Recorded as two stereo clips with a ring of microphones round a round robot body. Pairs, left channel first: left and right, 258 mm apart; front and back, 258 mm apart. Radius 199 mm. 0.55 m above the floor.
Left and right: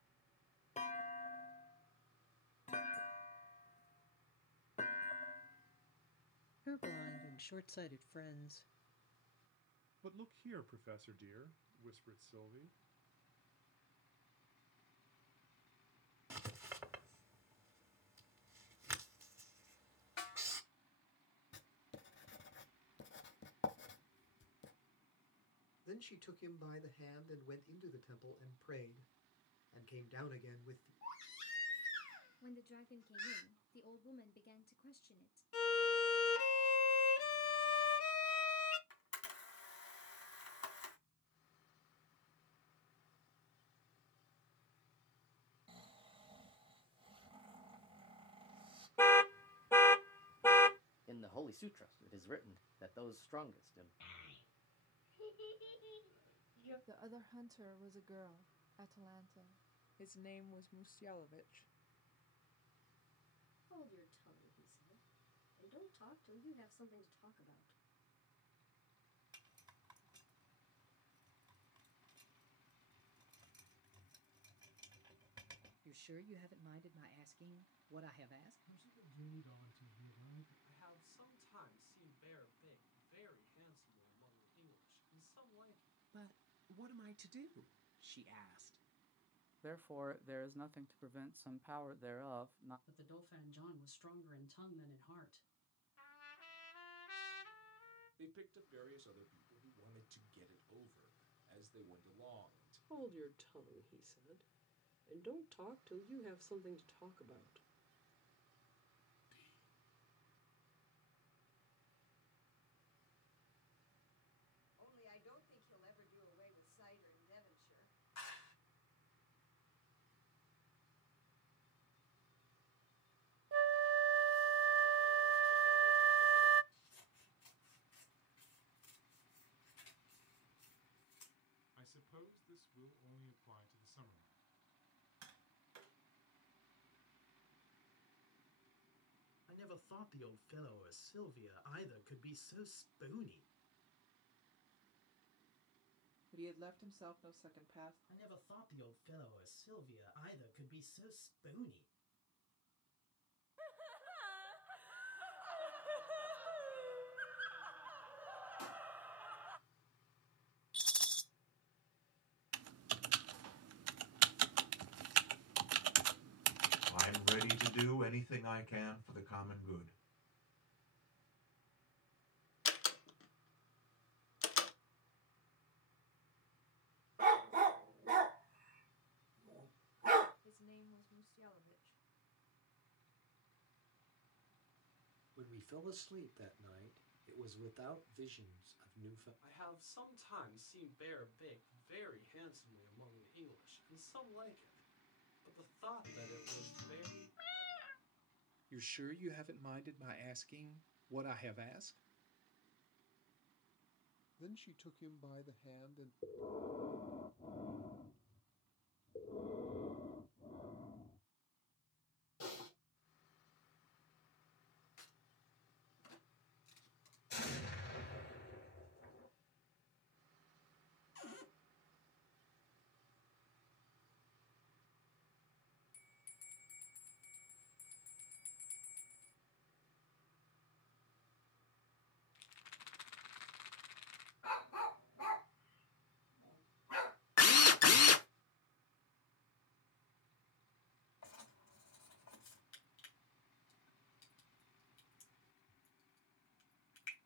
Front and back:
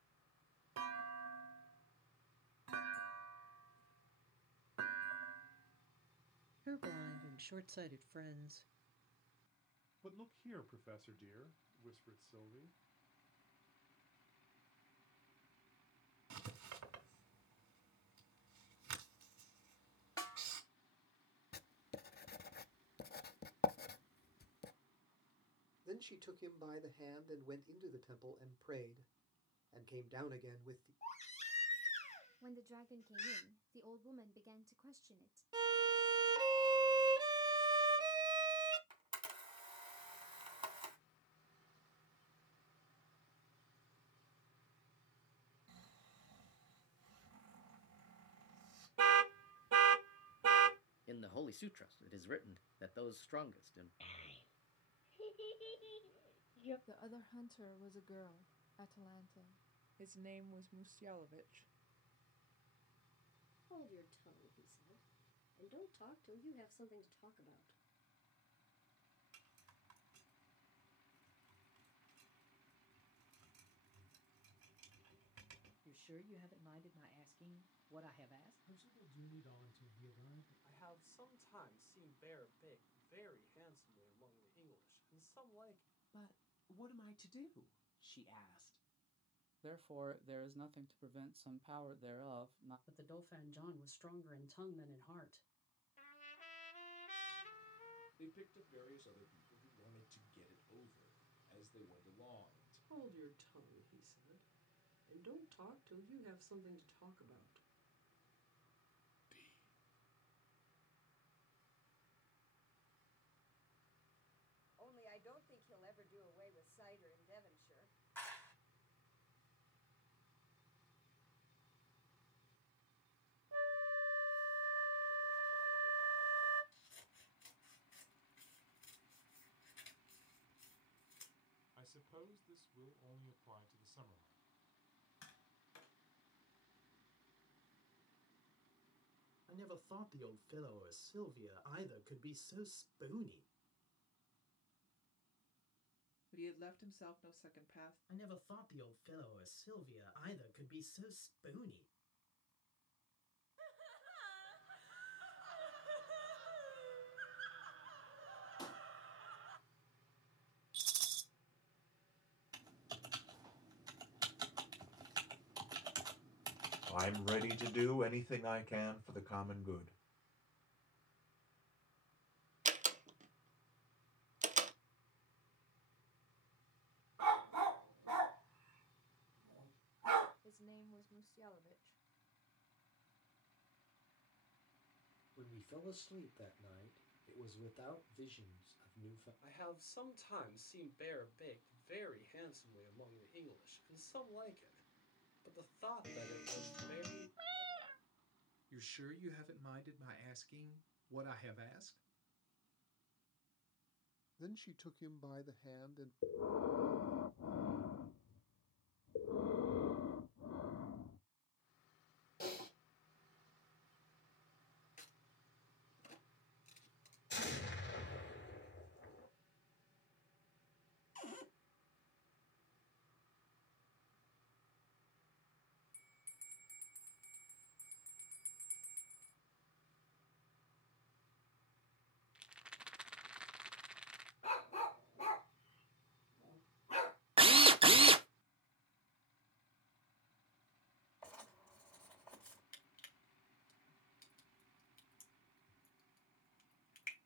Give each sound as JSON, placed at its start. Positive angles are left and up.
{"t": 0.8, "sound": "a clunk", "azimuth_deg": 155, "distance_m": 1.1}
{"t": 6.7, "sound": "a woman speaking", "azimuth_deg": 135, "distance_m": 0.9}
{"t": 10.0, "sound": "a man speaking", "azimuth_deg": -90, "distance_m": 0.9}
{"t": 16.3, "sound": "writing", "azimuth_deg": -170, "distance_m": 1.7}
{"t": 20.2, "sound": "a snare drum", "azimuth_deg": 80, "distance_m": 3.5}
{"t": 21.5, "sound": "writing", "azimuth_deg": 50, "distance_m": 0.7}
{"t": 25.9, "sound": "a man speaking", "azimuth_deg": 105, "distance_m": 2.0}
{"t": 31.0, "sound": "a baby crying", "azimuth_deg": 65, "distance_m": 2.0}
{"t": 32.4, "sound": "a woman speaking", "azimuth_deg": 110, "distance_m": 1.3}
{"t": 35.5, "sound": "a violin", "azimuth_deg": 110, "distance_m": 0.6}
{"t": 38.9, "sound": "a camera shutter", "azimuth_deg": 110, "distance_m": 2.5}
{"t": 45.7, "sound": "snoring", "azimuth_deg": -160, "distance_m": 1.5}
{"t": 49.0, "sound": "an alarm", "azimuth_deg": 170, "distance_m": 0.8}
{"t": 51.1, "sound": "a man speaking", "azimuth_deg": 15, "distance_m": 1.0}
{"t": 54.0, "sound": "a child speaking", "azimuth_deg": 65, "distance_m": 2.0}
{"t": 56.9, "sound": "a woman speaking", "azimuth_deg": -40, "distance_m": 0.9}
{"t": 60.0, "sound": "a woman speaking", "azimuth_deg": 135, "distance_m": 0.8}
{"t": 63.7, "sound": "a woman speaking", "azimuth_deg": 55, "distance_m": 2.0}
{"t": 69.3, "sound": "a rattle", "azimuth_deg": -160, "distance_m": 2.5}
{"t": 75.8, "sound": "a man speaking", "azimuth_deg": -100, "distance_m": 0.8}
{"t": 78.7, "sound": "a man speaking", "azimuth_deg": 45, "distance_m": 3.0}
{"t": 80.6, "sound": "a man speaking", "azimuth_deg": 80, "distance_m": 2.5}
{"t": 86.1, "sound": "a woman speaking", "azimuth_deg": -65, "distance_m": 1.0}
{"t": 89.6, "sound": "a man speaking", "azimuth_deg": -160, "distance_m": 0.9}
{"t": 92.9, "sound": "a woman speaking", "azimuth_deg": 80, "distance_m": 2.0}
{"t": 96.0, "sound": "a trumpet", "azimuth_deg": 60, "distance_m": 3.0}
{"t": 98.2, "sound": "a man speaking", "azimuth_deg": -60, "distance_m": 1.6}
{"t": 102.9, "sound": "a woman speaking", "azimuth_deg": -170, "distance_m": 2.0}
{"t": 109.3, "sound": "whispering", "azimuth_deg": 60, "distance_m": 1.5}
{"t": 114.8, "sound": "a woman speaking", "azimuth_deg": 80, "distance_m": 3.5}
{"t": 118.2, "sound": "a clap", "azimuth_deg": 85, "distance_m": 4.0}
{"t": 123.5, "sound": "a flute", "azimuth_deg": -135, "distance_m": 0.5}
{"t": 126.7, "sound": "scissors", "azimuth_deg": 45, "distance_m": 2.0}
{"t": 131.8, "sound": "a man speaking", "azimuth_deg": 110, "distance_m": 3.0}
{"t": 135.2, "sound": "tapping", "azimuth_deg": -45, "distance_m": 1.1}
{"t": 139.5, "sound": "a man speaking", "azimuth_deg": 105, "distance_m": 3.0}
{"t": 146.3, "sound": "a woman speaking", "azimuth_deg": -30, "distance_m": 1.2}
{"t": 148.1, "sound": "a man speaking", "azimuth_deg": 40, "distance_m": 2.5}
{"t": 153.6, "sound": "laughter", "azimuth_deg": -170, "distance_m": 1.0}
{"t": 158.6, "sound": "a pop", "azimuth_deg": 75, "distance_m": 3.5}
{"t": 160.7, "sound": "a rattle", "azimuth_deg": 175, "distance_m": 0.9}
{"t": 162.5, "sound": "typing on a keyboard", "azimuth_deg": -105, "distance_m": 0.5}
{"t": 166.9, "sound": "a man speaking", "azimuth_deg": 80, "distance_m": 3.0}
{"t": 172.7, "sound": "a door slam", "azimuth_deg": 120, "distance_m": 0.9}
{"t": 177.2, "sound": "a dog barking", "azimuth_deg": -150, "distance_m": 1.5}
{"t": 180.4, "sound": "a woman speaking", "azimuth_deg": 75, "distance_m": 2.5}
{"t": 185.4, "sound": "a man speaking", "azimuth_deg": -70, "distance_m": 1.5}
{"t": 189.4, "sound": "a man speaking", "azimuth_deg": 55, "distance_m": 2.5}
{"t": 196.0, "sound": "a guitar", "azimuth_deg": 90, "distance_m": 2.5}
{"t": 197.4, "sound": "a cat meowing", "azimuth_deg": 110, "distance_m": 0.5}
{"t": 198.7, "sound": "a man speaking", "azimuth_deg": -145, "distance_m": 1.3}
{"t": 204.4, "sound": "a man speaking", "azimuth_deg": 55, "distance_m": 0.6}
{"t": 206.2, "sound": "breathing", "azimuth_deg": 25, "distance_m": 0.5}
{"t": 212.4, "sound": "typing on a keyboard", "azimuth_deg": 50, "distance_m": 3.5}
{"t": 215.0, "sound": "a crack", "azimuth_deg": 60, "distance_m": 2.5}
{"t": 217.3, "sound": "an explosion", "azimuth_deg": 40, "distance_m": 2.5}
{"t": 221.2, "sound": "a cupboard door", "azimuth_deg": 55, "distance_m": 2.0}
{"t": 225.9, "sound": "a bell", "azimuth_deg": 80, "distance_m": 3.0}
{"t": 232.3, "sound": "a rattle", "azimuth_deg": 95, "distance_m": 0.7}
{"t": 234.4, "sound": "a dog barking", "azimuth_deg": 65, "distance_m": 3.0}
{"t": 237.4, "sound": "a drill", "azimuth_deg": 110, "distance_m": 1.1}
{"t": 241.2, "sound": "writing", "azimuth_deg": 85, "distance_m": 3.5}
{"t": 242.7, "sound": "crushing", "azimuth_deg": 55, "distance_m": 3.0}